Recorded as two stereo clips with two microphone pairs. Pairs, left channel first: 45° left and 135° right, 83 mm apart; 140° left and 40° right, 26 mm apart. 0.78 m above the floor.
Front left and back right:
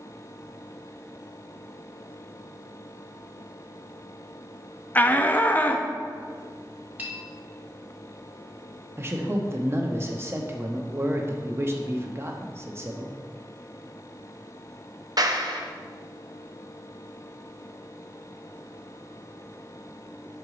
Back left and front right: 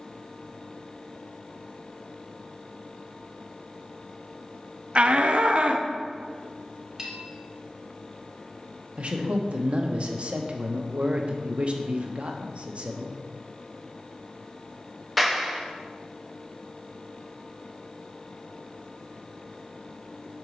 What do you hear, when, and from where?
5.0 s a shout: 15° right, 0.6 m
7.0 s a bell: 90° right, 1.0 m
9.0 s a man speaking: 80° right, 0.8 m
15.2 s a clap: 135° right, 0.6 m